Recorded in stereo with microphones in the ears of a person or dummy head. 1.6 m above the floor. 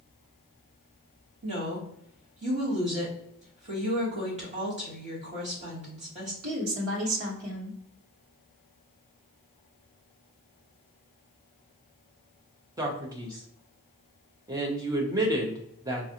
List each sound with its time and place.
1.4 s a woman speaking: 35° right (ahead or behind), 1.5 m
6.4 s a woman speaking: 85° right, 1.2 m
12.8 s a man speaking: 20° right (ahead or behind), 0.7 m